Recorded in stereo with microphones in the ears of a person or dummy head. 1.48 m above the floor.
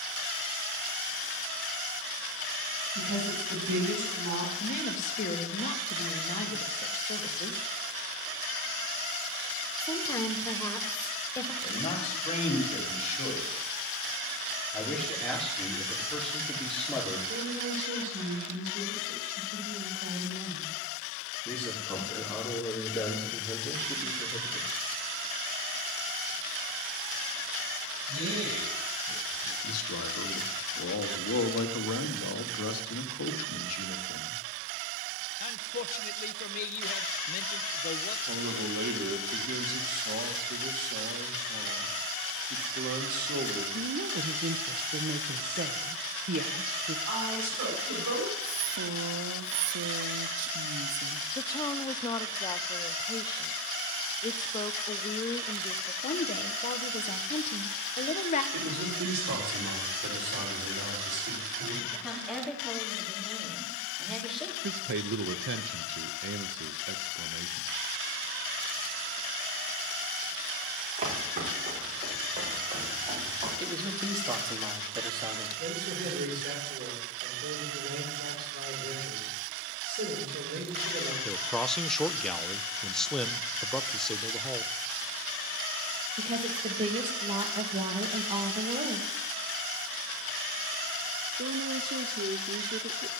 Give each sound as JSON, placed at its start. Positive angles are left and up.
{"t": 3.0, "sound": "a woman speaking", "side_deg": -60, "distance_m": 7.0}
{"t": 4.6, "sound": "a woman speaking", "side_deg": 45, "distance_m": 2.0}
{"t": 9.8, "sound": "a woman speaking", "side_deg": 20, "distance_m": 1.6}
{"t": 11.6, "sound": "a man speaking", "side_deg": 35, "distance_m": 3.5}
{"t": 14.7, "sound": "a man speaking", "side_deg": 5, "distance_m": 3.5}
{"t": 17.3, "sound": "a woman speaking", "side_deg": -50, "distance_m": 7.0}
{"t": 21.4, "sound": "a man speaking", "side_deg": 10, "distance_m": 3.5}
{"t": 28.1, "sound": "a man speaking", "side_deg": -90, "distance_m": 8.5}
{"t": 29.6, "sound": "a man speaking", "side_deg": 80, "distance_m": 1.9}
{"t": 35.4, "sound": "a man speaking", "side_deg": 45, "distance_m": 0.8}
{"t": 38.3, "sound": "a man speaking", "side_deg": -55, "distance_m": 2.5}
{"t": 43.7, "sound": "a woman speaking", "side_deg": -50, "distance_m": 1.0}
{"t": 47.1, "sound": "a woman speaking", "side_deg": -75, "distance_m": 8.0}
{"t": 48.4, "sound": "a woman speaking", "side_deg": -70, "distance_m": 1.0}
{"t": 51.4, "sound": "a woman speaking", "side_deg": 20, "distance_m": 0.6}
{"t": 56.0, "sound": "a woman speaking", "side_deg": 40, "distance_m": 1.0}
{"t": 58.5, "sound": "a man speaking", "side_deg": -65, "distance_m": 4.5}
{"t": 61.9, "sound": "a woman speaking", "side_deg": 0, "distance_m": 4.0}
{"t": 64.6, "sound": "a man speaking", "side_deg": -65, "distance_m": 0.8}
{"t": 71.0, "sound": "footsteps", "side_deg": -45, "distance_m": 7.5}
{"t": 73.6, "sound": "a man speaking", "side_deg": -20, "distance_m": 2.0}
{"t": 75.6, "sound": "a man speaking", "side_deg": -50, "distance_m": 5.5}
{"t": 81.2, "sound": "a man speaking", "side_deg": 5, "distance_m": 0.6}
{"t": 86.2, "sound": "a woman speaking", "side_deg": -35, "distance_m": 2.0}
{"t": 91.4, "sound": "a woman speaking", "side_deg": -40, "distance_m": 0.9}